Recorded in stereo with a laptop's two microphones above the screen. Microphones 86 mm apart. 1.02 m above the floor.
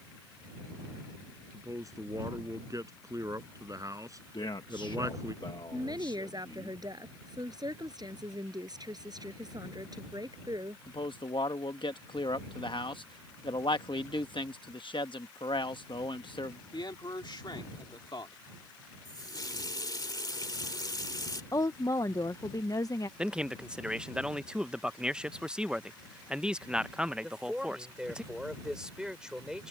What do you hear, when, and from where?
1.5 s a man speaking: 40° right (ahead or behind)
4.3 s a man speaking: 60° left (ahead or behind)
5.7 s a woman speaking: 50° right (ahead or behind)
10.9 s a man speaking: 70° left (ahead or behind)
16.7 s a man speaking: 60° left (ahead or behind)
19.1 s a running tap: 50° left (ahead or behind)
21.5 s a woman speaking: 45° left (ahead or behind)
23.2 s a man speaking: 10° right (ahead or behind)
27.2 s a man speaking: 10° right (ahead or behind)